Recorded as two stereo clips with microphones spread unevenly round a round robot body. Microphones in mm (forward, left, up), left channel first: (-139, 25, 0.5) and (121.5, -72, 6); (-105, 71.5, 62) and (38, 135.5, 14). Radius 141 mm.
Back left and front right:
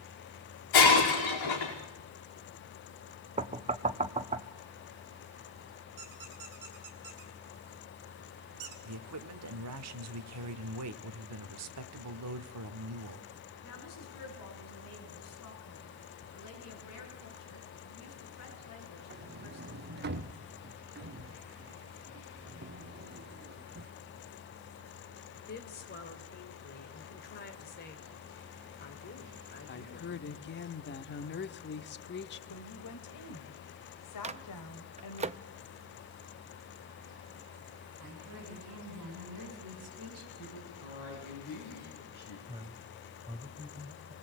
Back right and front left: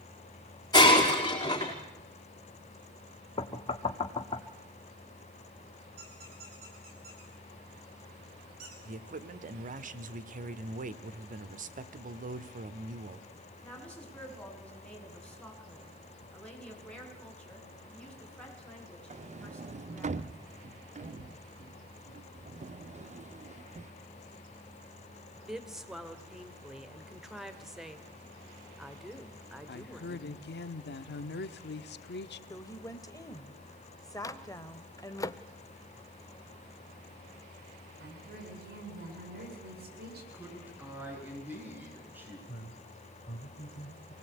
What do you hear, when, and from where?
0.7 s breaking glass: 140° left, 5.5 m
3.4 s knocking: 85° right, 0.9 m
6.0 s a squeak: 35° right, 2 m
8.8 s a man speaking: 15° left, 1.5 m
13.6 s a woman speaking: 120° left, 8 m
19.1 s a sliding door: 30° left, 0.9 m
25.5 s a woman speaking: 105° left, 3 m
29.7 s a woman speaking: 155° right, 1.2 m
32.5 s a woman speaking: 130° left, 2.5 m
34.2 s a microwave: 70° right, 0.6 m
38.0 s a woman speaking: 20° left, 8.5 m
40.3 s a man speaking: 100° left, 8 m
42.5 s a man speaking: 100° right, 2.5 m